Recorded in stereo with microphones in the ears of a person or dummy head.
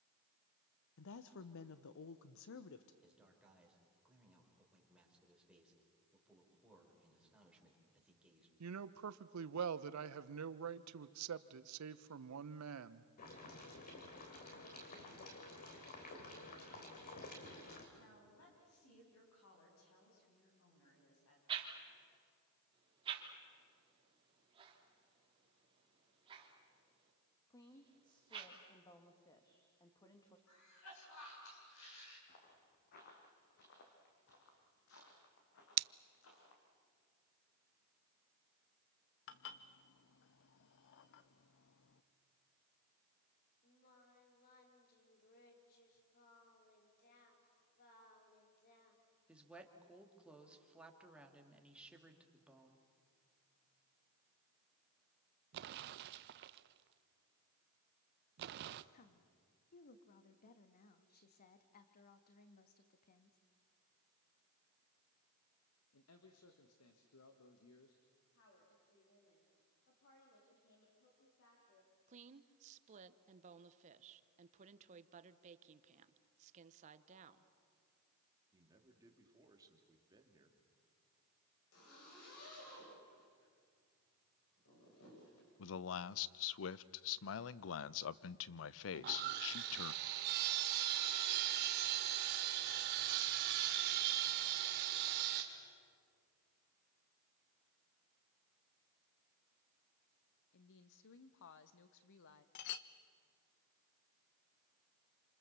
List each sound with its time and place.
1.0 s a woman speaking: 70° left (ahead or behind), 0.9 m
3.0 s a man speaking: 5° right (ahead or behind), 5 m
8.6 s a man speaking: 85° right, 0.9 m
13.2 s boiling: 50° left (ahead or behind), 3.5 m
17.9 s a woman speaking: 90° left, 8 m
21.5 s a whoosh: 30° right (ahead or behind), 3 m
27.5 s a woman speaking: 20° left (ahead or behind), 1.7 m
30.5 s a cough: 75° left (ahead or behind), 7 m
32.3 s footsteps: 45° left (ahead or behind), 4 m; by 36.6 s 75° left (ahead or behind), 6 m
35.8 s scissors: 70° right (ahead or behind), 0.6 m
39.3 s dishes clattering: 60° left (ahead or behind), 1.0 m
43.6 s singing: 50° left (ahead or behind), 3 m
49.3 s a woman speaking: 10° right (ahead or behind), 2.5 m
55.5 s an explosion: 60° right (ahead or behind), 0.7 m
58.9 s a woman speaking: 50° left (ahead or behind), 1.6 m
65.9 s a man speaking: 85° left, 1.6 m
68.3 s a woman speaking: 65° left (ahead or behind), 3.5 m
72.1 s a woman speaking: 40° right (ahead or behind), 1.2 m
78.5 s a man speaking: 20° right (ahead or behind), 2.5 m
81.7 s a zipper: 80° left, 9 m
85.6 s a man speaking: 70° left (ahead or behind), 0.7 m
88.9 s sawing: 55° right (ahead or behind), 1.8 m
100.5 s a woman speaking: 65° left (ahead or behind), 1.3 m
102.5 s a clink: 60° left (ahead or behind), 0.7 m